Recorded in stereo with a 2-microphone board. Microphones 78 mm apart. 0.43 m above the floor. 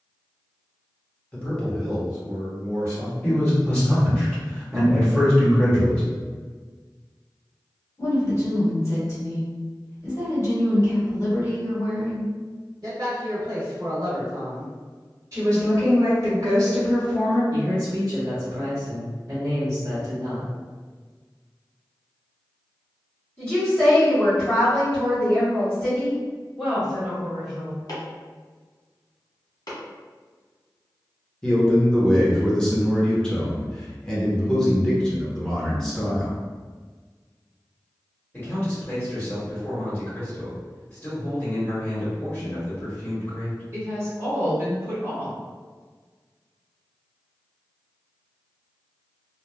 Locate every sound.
1.3 s a man speaking: 20° left (ahead or behind), 0.9 m; by 3.1 s 45° right (ahead or behind), 1.1 m
3.2 s a man speaking: 10° left (ahead or behind), 0.9 m
8.0 s a woman speaking: 40° left (ahead or behind), 1.3 m
12.8 s a man speaking: 60° right (ahead or behind), 1.5 m
15.3 s a woman speaking: 40° right (ahead or behind), 1.4 m
17.5 s a man speaking: 35° right (ahead or behind), 1.1 m
23.4 s a woman speaking: 10° left (ahead or behind), 1.8 m
26.6 s a woman speaking: 5° left (ahead or behind), 1.9 m
27.9 s chopping: 55° left (ahead or behind), 1.3 m
31.4 s a man speaking: 10° left (ahead or behind), 0.8 m
38.3 s a man speaking: 20° left (ahead or behind), 1.2 m
43.7 s a woman speaking: 30° right (ahead or behind), 1.4 m